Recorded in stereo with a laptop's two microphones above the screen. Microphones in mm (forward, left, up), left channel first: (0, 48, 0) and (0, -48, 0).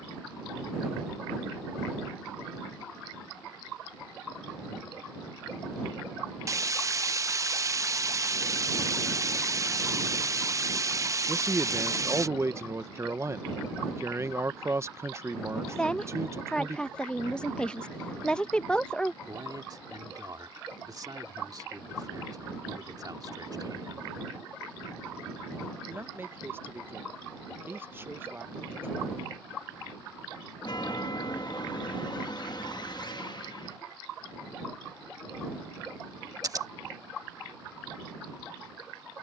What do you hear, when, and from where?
6.5 s frying: 35° right (ahead or behind)
11.3 s a man speaking: 30° right (ahead or behind)
15.8 s a woman speaking: 10° left (ahead or behind)
19.2 s a man speaking: 45° right (ahead or behind)
25.9 s a man speaking: 25° right (ahead or behind)
30.6 s a chime: 50° left (ahead or behind)
36.4 s scissors: 35° right (ahead or behind)